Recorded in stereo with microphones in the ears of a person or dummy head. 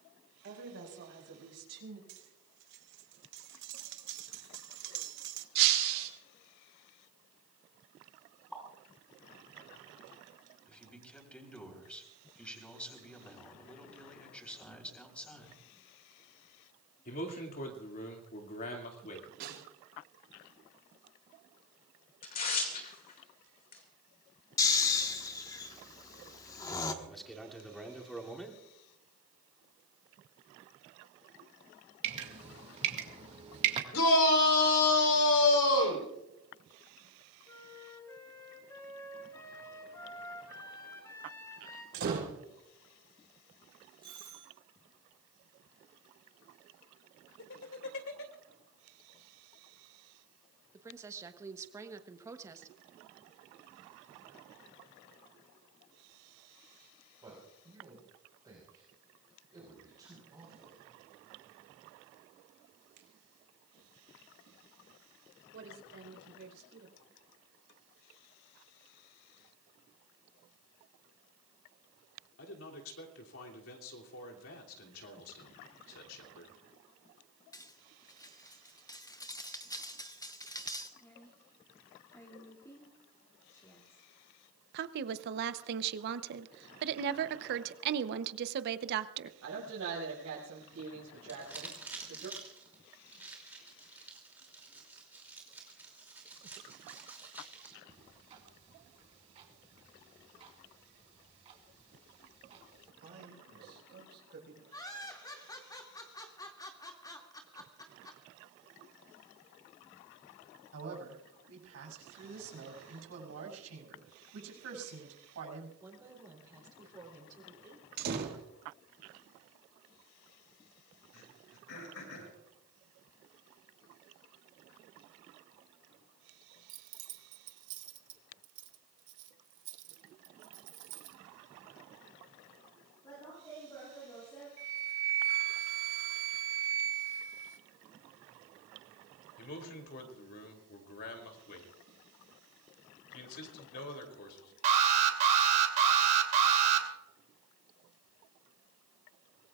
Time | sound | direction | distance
0.4 | a woman speaking | 55° right (ahead or behind) | 5 m
2.1 | cutlery clinking | 60° right (ahead or behind) | 0.9 m
5.5 | breaking glass | 60° right (ahead or behind) | 5.5 m
8.5 | a pop | 5° left (ahead or behind) | 6 m
10.7 | a man speaking | 5° left (ahead or behind) | 4 m
17.1 | a man speaking | 50° left (ahead or behind) | 2.5 m
19.4 | a snare drum | 60° right (ahead or behind) | 7 m
22.2 | tearing paper | 50° left (ahead or behind) | 2.5 m
24.6 | snoring | 20° left (ahead or behind) | 1.3 m
27.0 | a man speaking | centre (ahead or behind) | 3 m
32.0 | dripping | 35° right (ahead or behind) | 2 m
33.9 | a shout | 85° left | 4 m
37.5 | a flute | 20° left (ahead or behind) | 2 m
41.9 | a door slam | 65° right (ahead or behind) | 5 m
44.0 | a doorbell | 20° right (ahead or behind) | 7.5 m
47.4 | laughter | 65° left (ahead or behind) | 2.5 m
50.7 | a woman speaking | 15° right (ahead or behind) | 1.1 m
57.2 | a man speaking | 20° right (ahead or behind) | 4.5 m
63.0 | a finger snap | 55° right (ahead or behind) | 2.5 m
65.5 | a woman speaking | 65° right (ahead or behind) | 4 m
72.4 | a man speaking | 80° left | 3 m
77.5 | cutlery clinking | 20° left (ahead or behind) | 0.7 m
81.0 | a woman speaking | 20° left (ahead or behind) | 2.5 m
84.7 | a woman speaking | 60° right (ahead or behind) | 0.8 m
89.4 | a woman speaking | 85° right | 5.5 m
91.3 | crumpling | 5° right (ahead or behind) | 3 m
97.9 | ticking | 35° right (ahead or behind) | 3.5 m
103.0 | a man speaking | 50° right (ahead or behind) | 8.5 m
104.7 | laughter | 20° left (ahead or behind) | 2 m
110.7 | a man speaking | 85° right | 7.5 m
115.8 | a woman speaking | 20° right (ahead or behind) | 3 m
118.0 | a door slam | 55° right (ahead or behind) | 1.9 m
121.1 | throat clearing | 75° left (ahead or behind) | 7 m
126.7 | keys jangling | 75° right (ahead or behind) | 1.3 m
133.0 | a woman speaking | 25° left (ahead or behind) | 9 m
134.6 | a flute | 65° right (ahead or behind) | 1.0 m
139.4 | a man speaking | 55° left (ahead or behind) | 3 m
144.6 | an alarm | 45° right (ahead or behind) | 2.5 m